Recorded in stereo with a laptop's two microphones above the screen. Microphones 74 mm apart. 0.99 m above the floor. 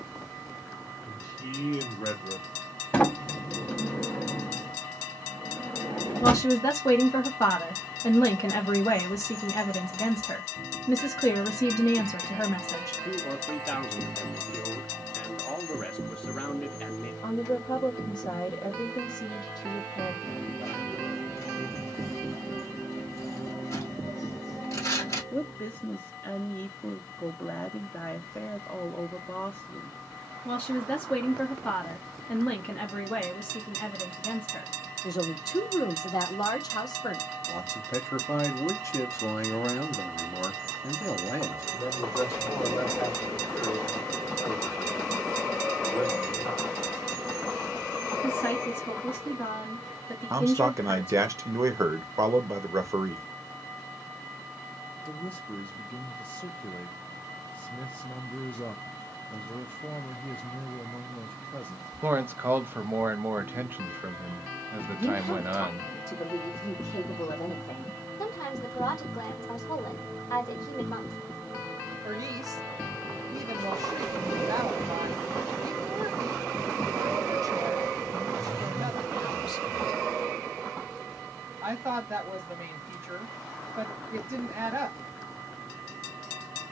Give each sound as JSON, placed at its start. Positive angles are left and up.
{"t": 1.1, "sound": "a man speaking", "side_deg": 55, "distance_m": 1.8}
{"t": 2.9, "sound": "a sliding door", "side_deg": 15, "distance_m": 0.6}
{"t": 6.2, "sound": "a woman speaking", "side_deg": 50, "distance_m": 1.1}
{"t": 13.1, "sound": "a man speaking", "side_deg": 15, "distance_m": 0.7}
{"t": 17.2, "sound": "a woman speaking", "side_deg": 70, "distance_m": 1.3}
{"t": 20.3, "sound": "a dropped coin", "side_deg": 40, "distance_m": 1.6}
{"t": 25.3, "sound": "a woman speaking", "side_deg": 30, "distance_m": 0.7}
{"t": 30.4, "sound": "a woman speaking", "side_deg": 25, "distance_m": 0.7}
{"t": 35.0, "sound": "a woman speaking", "side_deg": 60, "distance_m": 1.1}
{"t": 37.5, "sound": "a man speaking", "side_deg": 40, "distance_m": 1.0}
{"t": 41.7, "sound": "a man speaking", "side_deg": 45, "distance_m": 1.1}
{"t": 48.2, "sound": "a woman speaking", "side_deg": 35, "distance_m": 1.7}
{"t": 50.3, "sound": "a man speaking", "side_deg": -40, "distance_m": 0.6}
{"t": 55.1, "sound": "a man speaking", "side_deg": 20, "distance_m": 0.5}
{"t": 62.0, "sound": "a man speaking", "side_deg": -30, "distance_m": 0.7}
{"t": 65.0, "sound": "a woman speaking", "side_deg": 50, "distance_m": 1.4}
{"t": 68.2, "sound": "a woman speaking", "side_deg": 60, "distance_m": 1.6}
{"t": 72.0, "sound": "a woman speaking", "side_deg": -50, "distance_m": 0.7}
{"t": 78.3, "sound": "a man speaking", "side_deg": 80, "distance_m": 1.7}
{"t": 81.6, "sound": "a woman speaking", "side_deg": -30, "distance_m": 1.1}